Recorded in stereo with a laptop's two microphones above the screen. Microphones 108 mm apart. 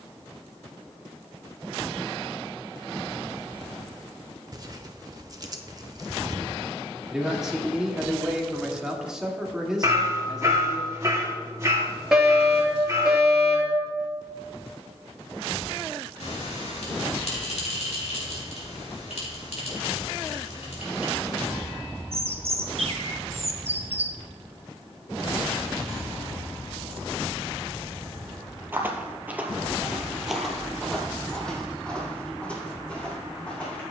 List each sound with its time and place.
4.5 s tearing paper: 35° right (ahead or behind), 0.8 m
7.1 s a man speaking: 5° right (ahead or behind), 2 m
9.8 s hammering: 30° right (ahead or behind), 1.8 m
12.1 s a fire alarm: 5° right (ahead or behind), 3.5 m
16.2 s a bell: 80° left, 3.5 m
22.1 s a bird: 65° right (ahead or behind), 0.7 m
28.7 s footsteps: 20° right (ahead or behind), 1.2 m; by 33.8 s 15° left (ahead or behind), 3 m